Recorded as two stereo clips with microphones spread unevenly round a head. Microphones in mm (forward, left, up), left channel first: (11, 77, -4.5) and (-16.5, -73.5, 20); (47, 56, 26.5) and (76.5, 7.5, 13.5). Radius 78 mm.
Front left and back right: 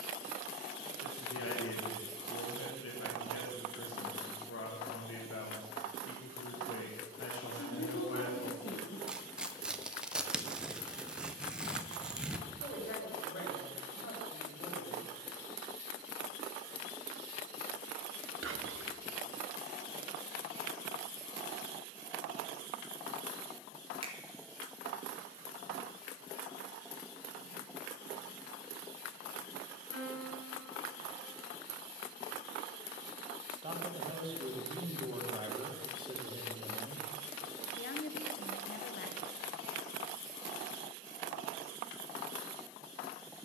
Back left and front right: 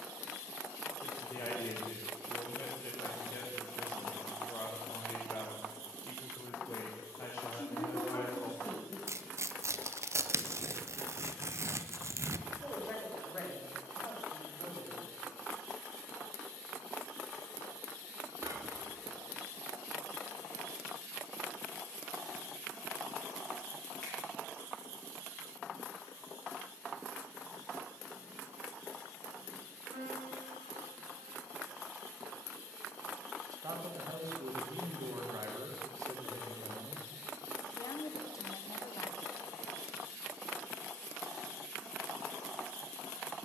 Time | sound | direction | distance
1.0 | a man speaking | 80° left | 1.4 m
7.5 | a woman speaking | 70° left | 1.7 m
9.1 | tearing paper | 15° right | 0.6 m
12.5 | a man speaking | 55° left | 5 m
18.4 | whispering | 95° right | 1.1 m
24.0 | a finger snap | 155° right | 1.5 m
29.9 | a piano | 80° right | 3.5 m
33.5 | a man speaking | 40° right | 1.7 m
37.8 | a woman speaking | 110° left | 0.9 m